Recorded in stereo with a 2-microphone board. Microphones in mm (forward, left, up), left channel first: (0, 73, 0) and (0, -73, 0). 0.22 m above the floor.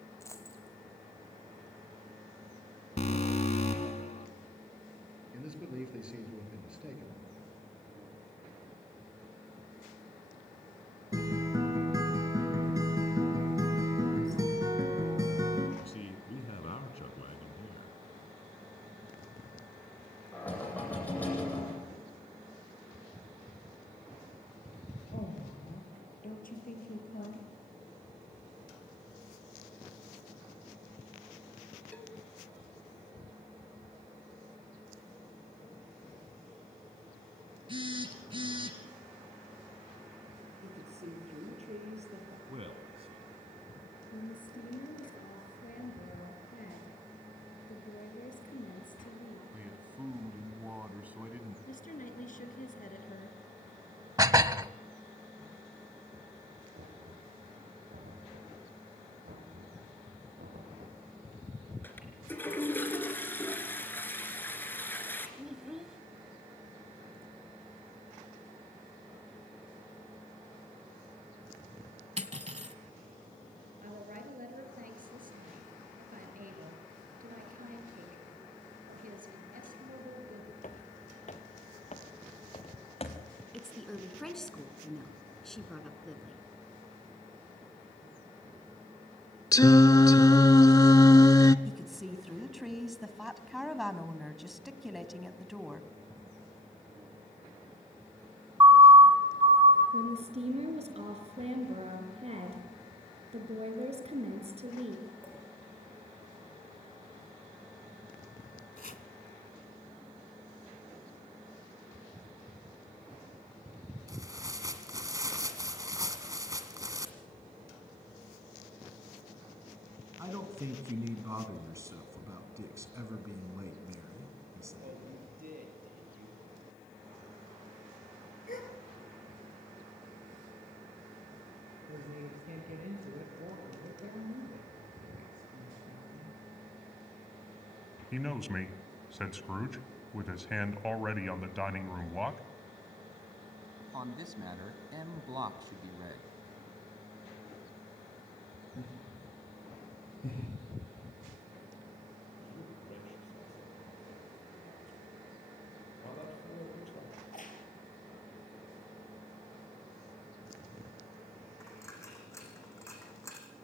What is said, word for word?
In this belief, they seem to have been mistaken. See, we have our chuck wagon here. Oh, don't you think you could? Well, when the steamer was off Flamborough Head, the boilers commenced to leak. We had food and water, so I didn't... Mister Knightley shook his head at her. The early French school, you know, she brought up glibly. You could see through the trees the fat caravan owner gesticulating at the door. When the steamer was off Flamborough Head, the boilers commenced to leak. I don't think you need bother yourself about Dick's ever being late, Mary, he said. Oh, you did, did you? Those natives can't get into it, or they're never moving. He knows me, said Scrooge, with his hand already on the dining room lock. On this matter, M. Block should be read.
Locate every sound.
0.2 s a dropped coin: 20° left (ahead or behind), 2 m
3.0 s an alarm: 50° left (ahead or behind), 1.7 m
5.3 s a man speaking: 5° right (ahead or behind), 5 m
11.1 s a guitar: 25° right (ahead or behind), 3 m
15.8 s a man speaking: 45° left (ahead or behind), 1.9 m
20.3 s knocking: 10° left (ahead or behind), 9 m
25.1 s a woman speaking: 75° left (ahead or behind), 5 m
31.9 s a cowbell: 10° left (ahead or behind), 1.4 m
37.7 s a phone buzzing: 35° right (ahead or behind), 2.5 m
40.6 s a woman speaking: 50° right (ahead or behind), 5.5 m
42.5 s a man speaking: 45° right (ahead or behind), 2 m
44.1 s a woman speaking: 70° left (ahead or behind), 3.5 m
49.5 s a man speaking: 10° right (ahead or behind), 1.6 m
51.7 s a woman speaking: 65° left (ahead or behind), 2.5 m
54.2 s dishes clattering: 25° right (ahead or behind), 0.7 m
56.8 s knocking: 80° right, 5 m
61.8 s a toilet flushing: 15° left (ahead or behind), 2.5 m
65.4 s a child speaking: 5° right (ahead or behind), 0.6 m
72.2 s cutlery clinking: 50° right (ahead or behind), 1.0 m
73.8 s a woman speaking: 70° right (ahead or behind), 4.5 m
80.6 s footsteps: 65° left (ahead or behind), 1.5 m; by 83.2 s 45° left (ahead or behind), 3.5 m
83.5 s a woman speaking: 5° left (ahead or behind), 2.5 m
89.5 s singing: 25° left (ahead or behind), 0.6 m
91.7 s a woman speaking: centre (ahead or behind), 1.4 m
98.6 s a siren: 25° right (ahead or behind), 2.5 m; by 99.8 s 50° right (ahead or behind), 3.5 m
99.9 s a woman speaking: 45° right (ahead or behind), 4 m
105.2 s a clink: 10° left (ahead or behind), 9.5 m
108.8 s chopping: 60° left (ahead or behind), 1.0 m
114.1 s tearing paper: 25° right (ahead or behind), 1.8 m
120.2 s a man speaking: 20° right (ahead or behind), 2.0 m
124.8 s a man speaking: 75° right (ahead or behind), 5.5 m
128.5 s a gasp: 70° left (ahead or behind), 3 m
131.9 s a woman speaking: 60° right (ahead or behind), 4 m
138.1 s a man speaking: centre (ahead or behind), 1.0 m
143.8 s a man speaking: 30° right (ahead or behind), 1.3 m
148.8 s laughter: 75° left (ahead or behind), 8.5 m
152.5 s a man speaking: 50° left (ahead or behind), 6.5 m
157.2 s a crack: 65° left (ahead or behind), 3 m
161.6 s a dropped coin: 20° left (ahead or behind), 5 m